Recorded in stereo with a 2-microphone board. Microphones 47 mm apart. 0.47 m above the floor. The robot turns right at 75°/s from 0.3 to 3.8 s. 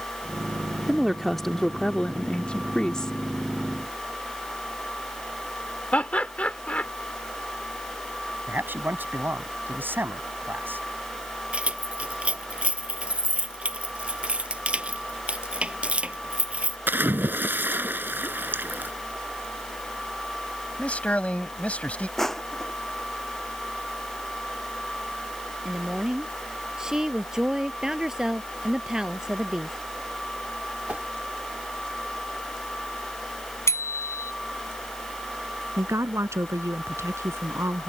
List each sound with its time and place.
0.9 s a woman speaking: 10° right (ahead or behind); by 3.2 s 10° left (ahead or behind)
5.9 s laughter: 30° left (ahead or behind)
8.5 s a man speaking: 45° right (ahead or behind)
11.5 s keys jangling: 25° right (ahead or behind)
16.9 s a splash: 45° right (ahead or behind)
20.8 s a man speaking: 30° left (ahead or behind)
22.2 s crushing: 5° left (ahead or behind)
25.6 s a woman speaking: 15° right (ahead or behind)
30.9 s a whoosh: 30° right (ahead or behind)
33.7 s a bicycle bell: 80° left
35.8 s a woman speaking: 70° right (ahead or behind)